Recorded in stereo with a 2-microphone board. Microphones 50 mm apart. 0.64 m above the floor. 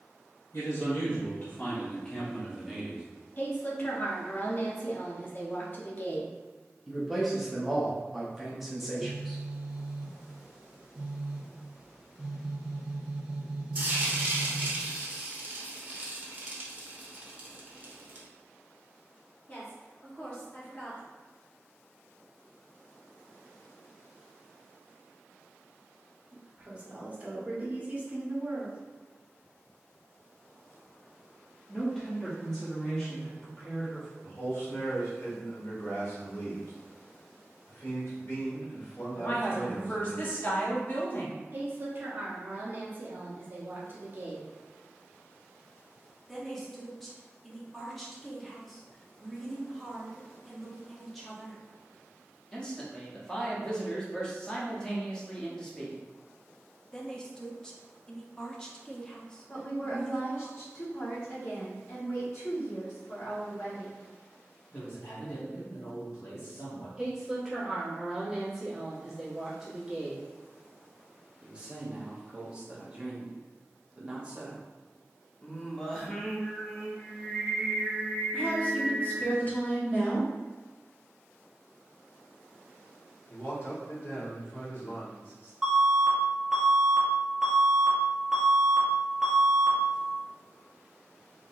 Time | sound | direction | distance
0.5 | a man speaking | 55° left (ahead or behind) | 1.8 m
3.4 | a woman speaking | 40° left (ahead or behind) | 0.8 m
6.9 | a man speaking | 5° right (ahead or behind) | 0.7 m
8.8 | a phone buzzing | 10° right (ahead or behind) | 0.9 m
13.8 | frying | 35° right (ahead or behind) | 0.9 m
19.5 | a woman speaking | 30° left (ahead or behind) | 1.5 m
26.3 | a woman speaking | 30° right (ahead or behind) | 1.0 m
31.7 | a woman speaking | 15° left (ahead or behind) | 1.0 m
34.2 | a man speaking | 55° left (ahead or behind) | 1.7 m
39.1 | a woman speaking | 40° left (ahead or behind) | 1.0 m
41.5 | a woman speaking | 45° right (ahead or behind) | 1.0 m
46.3 | a woman speaking | centre (ahead or behind) | 1.1 m
52.5 | a man speaking | 15° left (ahead or behind) | 1.0 m
56.9 | a woman speaking | 15° left (ahead or behind) | 0.6 m
59.5 | a woman speaking | 50° left (ahead or behind) | 1.6 m
64.7 | a man speaking | 50° left (ahead or behind) | 1.2 m
67.0 | a woman speaking | 5° right (ahead or behind) | 1.5 m
71.4 | a man speaking | 20° right (ahead or behind) | 0.9 m
75.4 | singing | 15° left (ahead or behind) | 0.7 m
78.3 | a woman speaking | 35° left (ahead or behind) | 1.5 m
83.3 | a man speaking | 55° left (ahead or behind) | 1.6 m
85.6 | an alarm | 10° right (ahead or behind) | 0.9 m